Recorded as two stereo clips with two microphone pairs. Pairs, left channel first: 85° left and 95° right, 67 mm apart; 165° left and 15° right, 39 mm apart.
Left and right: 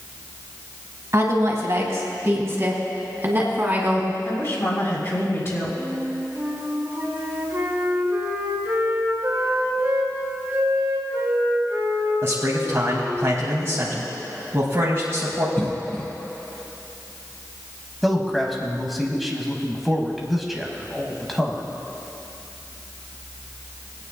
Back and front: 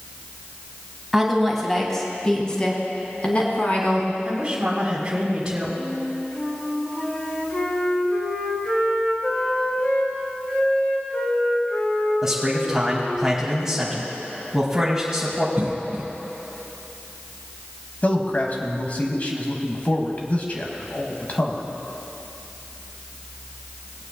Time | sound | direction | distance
1.1 | a woman speaking | 95° right | 1.7 m
4.2 | a woman speaking | 55° left | 2.5 m
5.8 | a flute | 140° right | 3 m
12.2 | a man speaking | 85° right | 1.4 m
15.6 | a cough | 40° left | 1.5 m
18.0 | a man speaking | 175° left | 1.5 m